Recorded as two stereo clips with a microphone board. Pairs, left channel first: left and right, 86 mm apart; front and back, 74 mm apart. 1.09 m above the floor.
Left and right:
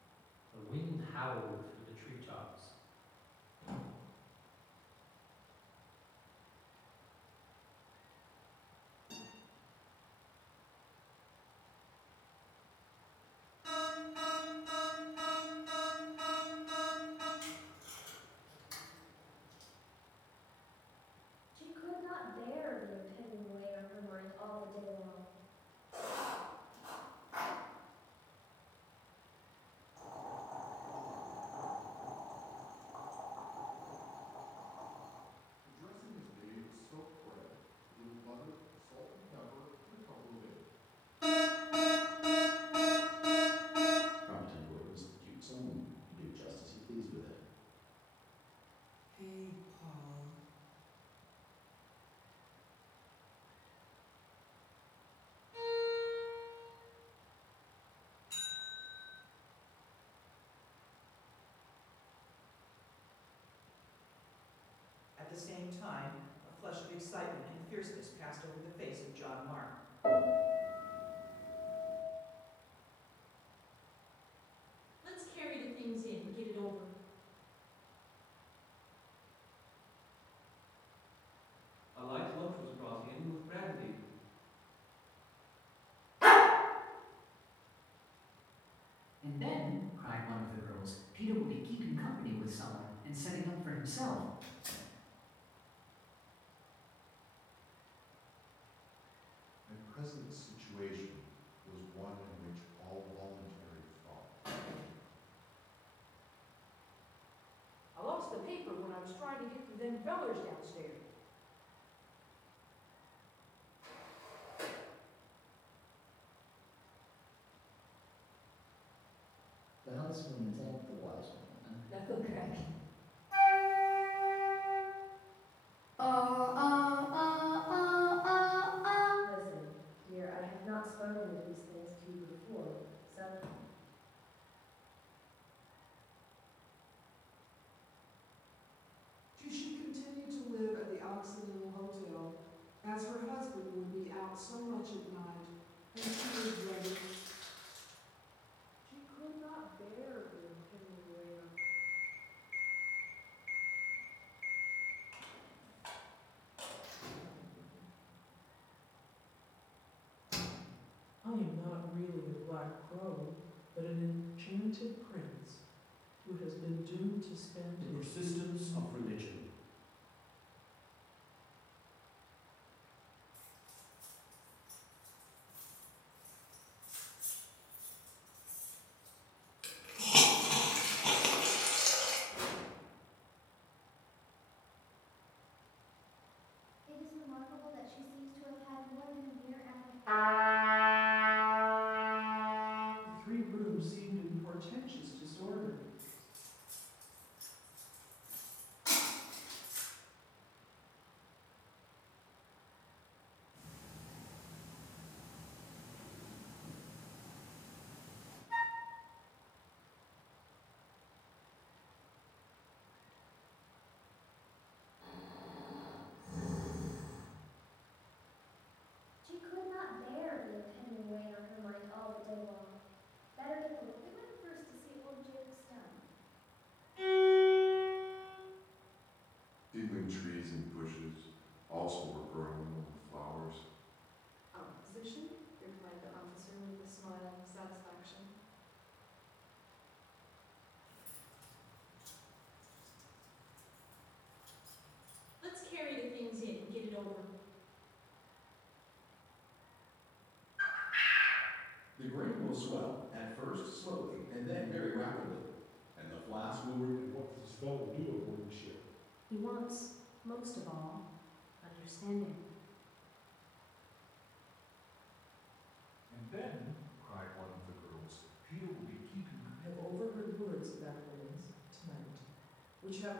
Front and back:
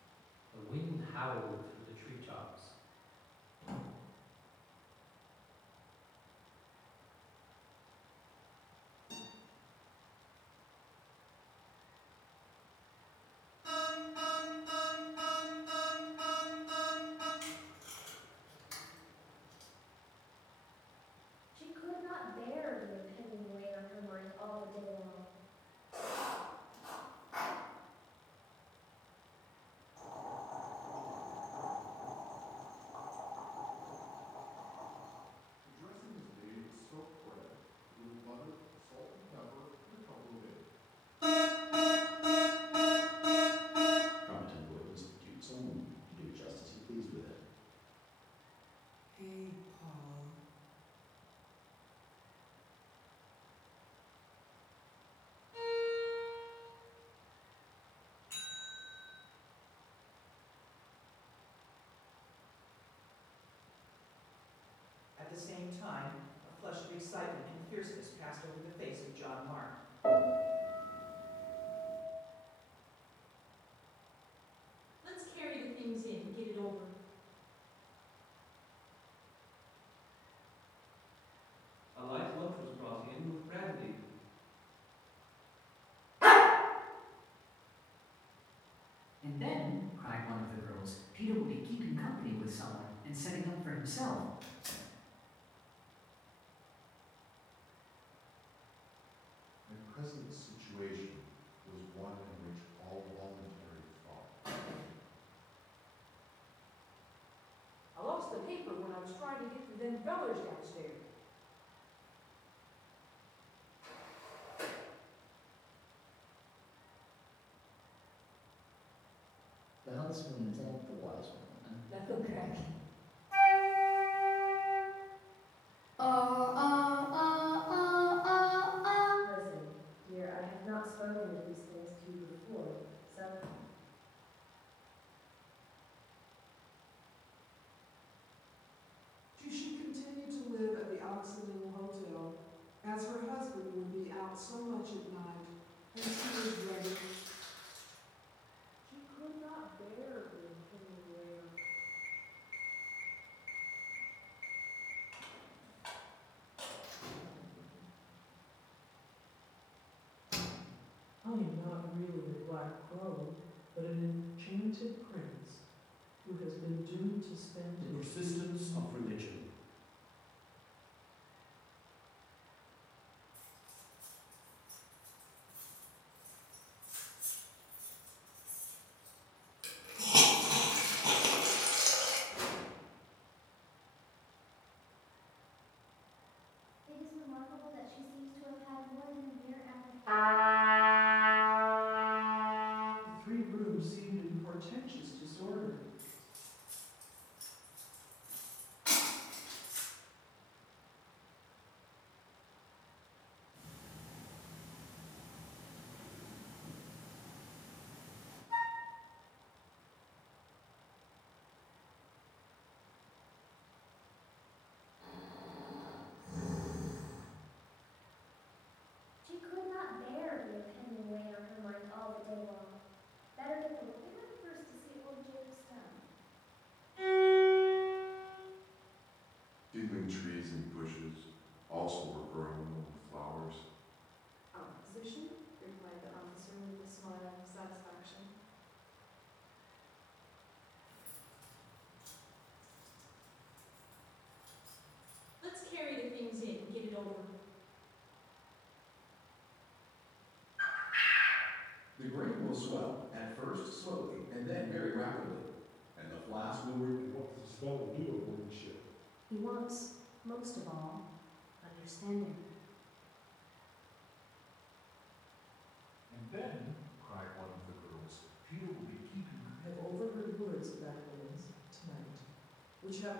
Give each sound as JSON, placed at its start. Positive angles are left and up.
{"t": 0.5, "sound": "a man speaking", "azimuth_deg": 160, "distance_m": 1.3}
{"t": 3.6, "sound": "a drawer", "azimuth_deg": 55, "distance_m": 1.0}
{"t": 9.1, "sound": "a guitar", "azimuth_deg": -165, "distance_m": 1.5}
{"t": 13.6, "sound": "an alarm", "azimuth_deg": -175, "distance_m": 2.0}
{"t": 17.4, "sound": "tape being pulled", "azimuth_deg": 80, "distance_m": 1.3}
{"t": 21.6, "sound": "a woman speaking", "azimuth_deg": 70, "distance_m": 1.0}
{"t": 25.9, "sound": "writing", "azimuth_deg": -75, "distance_m": 0.8}
{"t": 30.0, "sound": "boiling", "azimuth_deg": -5, "distance_m": 0.9}
{"t": 35.6, "sound": "a man speaking", "azimuth_deg": -165, "distance_m": 1.7}
{"t": 41.2, "sound": "an alarm", "azimuth_deg": 180, "distance_m": 1.9}
{"t": 44.2, "sound": "a man speaking", "azimuth_deg": -105, "distance_m": 0.7}
{"t": 49.1, "sound": "a woman speaking", "azimuth_deg": -175, "distance_m": 1.6}
{"t": 55.5, "sound": "a violin", "azimuth_deg": -135, "distance_m": 0.7}
{"t": 58.3, "sound": "a bell", "azimuth_deg": 50, "distance_m": 0.7}
{"t": 65.2, "sound": "a man speaking", "azimuth_deg": -175, "distance_m": 1.6}
{"t": 70.0, "sound": "a piano", "azimuth_deg": 55, "distance_m": 1.2}
{"t": 75.0, "sound": "a woman speaking", "azimuth_deg": 160, "distance_m": 1.3}
{"t": 82.0, "sound": "a man speaking", "azimuth_deg": 145, "distance_m": 1.6}
{"t": 86.2, "sound": "a dog barking", "azimuth_deg": 180, "distance_m": 0.8}
{"t": 89.2, "sound": "a man speaking", "azimuth_deg": -70, "distance_m": 0.8}
{"t": 94.4, "sound": "tearing paper", "azimuth_deg": 90, "distance_m": 1.0}
{"t": 99.7, "sound": "a man speaking", "azimuth_deg": 170, "distance_m": 1.1}
{"t": 104.4, "sound": "a squeak", "azimuth_deg": -160, "distance_m": 2.0}
{"t": 108.0, "sound": "a woman speaking", "azimuth_deg": -155, "distance_m": 1.5}
{"t": 113.8, "sound": "a sliding door", "azimuth_deg": 45, "distance_m": 1.0}
{"t": 119.8, "sound": "a man speaking", "azimuth_deg": 100, "distance_m": 1.0}
{"t": 121.9, "sound": "a crack", "azimuth_deg": 145, "distance_m": 1.9}
{"t": 123.3, "sound": "a flute", "azimuth_deg": 50, "distance_m": 0.5}
{"t": 126.0, "sound": "singing", "azimuth_deg": 30, "distance_m": 0.5}
{"t": 129.2, "sound": "a woman speaking", "azimuth_deg": -150, "distance_m": 1.4}
{"t": 133.4, "sound": "a drawer", "azimuth_deg": 145, "distance_m": 0.7}
{"t": 139.4, "sound": "a woman speaking", "azimuth_deg": -125, "distance_m": 1.2}
{"t": 146.0, "sound": "crumpling", "azimuth_deg": -170, "distance_m": 1.0}
{"t": 148.8, "sound": "a woman speaking", "azimuth_deg": 155, "distance_m": 1.1}
{"t": 151.6, "sound": "an alarm clock", "azimuth_deg": -170, "distance_m": 0.5}
{"t": 155.1, "sound": "crushing", "azimuth_deg": -60, "distance_m": 1.0}
{"t": 156.8, "sound": "a door slam", "azimuth_deg": -140, "distance_m": 0.8}
{"t": 161.2, "sound": "a woman speaking", "azimuth_deg": 170, "distance_m": 1.4}
{"t": 167.8, "sound": "a man speaking", "azimuth_deg": -135, "distance_m": 0.6}
{"t": 173.3, "sound": "keys jangling", "azimuth_deg": 165, "distance_m": 1.5}
{"t": 179.6, "sound": "a hiss", "azimuth_deg": 170, "distance_m": 0.5}
{"t": 182.3, "sound": "a whoosh", "azimuth_deg": 140, "distance_m": 1.3}
{"t": 186.9, "sound": "a woman speaking", "azimuth_deg": -170, "distance_m": 1.7}
{"t": 190.1, "sound": "a trumpet", "azimuth_deg": -165, "distance_m": 1.2}
{"t": 193.0, "sound": "a woman speaking", "azimuth_deg": -140, "distance_m": 1.2}
{"t": 196.0, "sound": "keys jangling", "azimuth_deg": -40, "distance_m": 1.0}
{"t": 198.8, "sound": "breaking glass", "azimuth_deg": 65, "distance_m": 1.1}
{"t": 203.5, "sound": "ticking", "azimuth_deg": 135, "distance_m": 0.7}
{"t": 208.5, "sound": "a flute", "azimuth_deg": -160, "distance_m": 1.1}
{"t": 215.0, "sound": "snoring", "azimuth_deg": 155, "distance_m": 2.0}
{"t": 219.2, "sound": "a woman speaking", "azimuth_deg": -120, "distance_m": 0.6}
{"t": 224.0, "sound": "a woman speaking", "azimuth_deg": -160, "distance_m": 1.0}
{"t": 227.0, "sound": "a violin", "azimuth_deg": 175, "distance_m": 1.2}
{"t": 229.7, "sound": "a man speaking", "azimuth_deg": 100, "distance_m": 0.8}
{"t": 234.5, "sound": "a woman speaking", "azimuth_deg": -40, "distance_m": 0.9}
{"t": 240.9, "sound": "keys jangling", "azimuth_deg": 180, "distance_m": 1.4}
{"t": 245.4, "sound": "a woman speaking", "azimuth_deg": -160, "distance_m": 1.6}
{"t": 250.6, "sound": "a bird", "azimuth_deg": 30, "distance_m": 0.9}
{"t": 252.0, "sound": "a man speaking", "azimuth_deg": -160, "distance_m": 0.7}
{"t": 257.0, "sound": "a man speaking", "azimuth_deg": -20, "distance_m": 0.6}
{"t": 259.3, "sound": "a woman speaking", "azimuth_deg": 150, "distance_m": 0.6}
{"t": 266.1, "sound": "a man speaking", "azimuth_deg": 155, "distance_m": 1.6}
{"t": 269.6, "sound": "a woman speaking", "azimuth_deg": -20, "distance_m": 0.8}